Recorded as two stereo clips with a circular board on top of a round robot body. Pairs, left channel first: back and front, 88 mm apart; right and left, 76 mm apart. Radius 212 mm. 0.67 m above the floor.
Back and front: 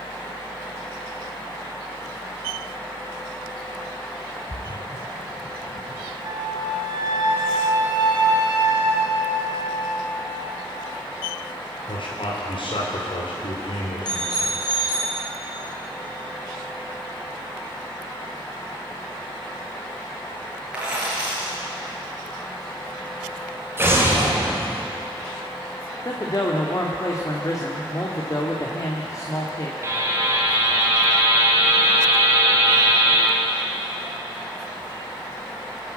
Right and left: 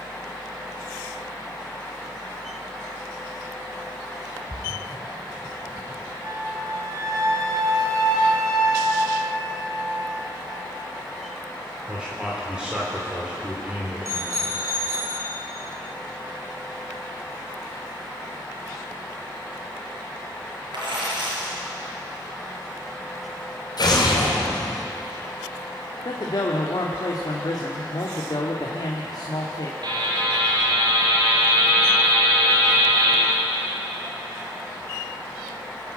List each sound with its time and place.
4.5 s a splash: 175° left, 1.0 m
6.2 s a flute: 45° left, 2.5 m
11.9 s a man speaking: 165° left, 3.5 m
14.1 s a bicycle bell: 140° left, 6.5 m
20.7 s a dropped coin: 80° left, 6.5 m
23.8 s an explosion: 60° right, 4 m
26.1 s a man speaking: 125° right, 1.8 m
29.8 s a buzzer: 60° left, 6.5 m